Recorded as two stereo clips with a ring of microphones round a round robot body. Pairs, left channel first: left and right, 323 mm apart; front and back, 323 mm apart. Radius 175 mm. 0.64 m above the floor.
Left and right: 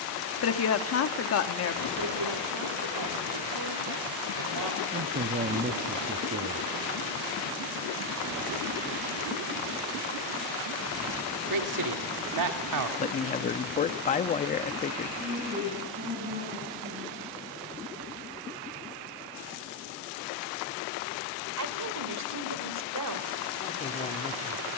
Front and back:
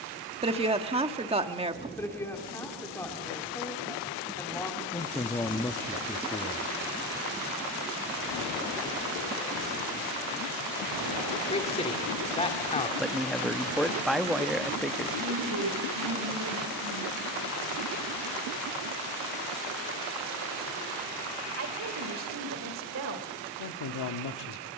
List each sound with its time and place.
0.4 s a woman speaking: 115° left, 1.5 m
2.0 s a woman speaking: 80° right, 1.9 m
4.9 s a man speaking: 70° right, 0.5 m
11.5 s a man speaking: 70° right, 1.9 m
13.0 s a man speaking: 90° left, 0.6 m
15.2 s a woman speaking: 155° right, 5.5 m
21.6 s a woman speaking: 125° right, 2 m
23.6 s a man speaking: 20° left, 1.2 m